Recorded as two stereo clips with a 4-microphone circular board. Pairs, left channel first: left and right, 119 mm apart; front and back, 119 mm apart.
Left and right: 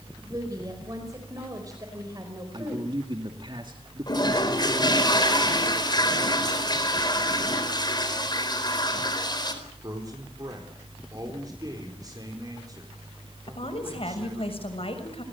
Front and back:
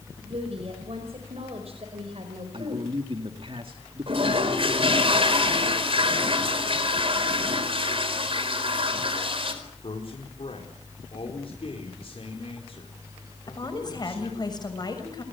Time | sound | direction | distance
0.2 | a woman speaking | 150° right | 4.5 m
2.5 | a man speaking | 140° right | 2 m
4.1 | a toilet flushing | 140° left | 4 m
9.6 | a man speaking | 35° right | 4.5 m
13.5 | a woman speaking | 55° left | 6.5 m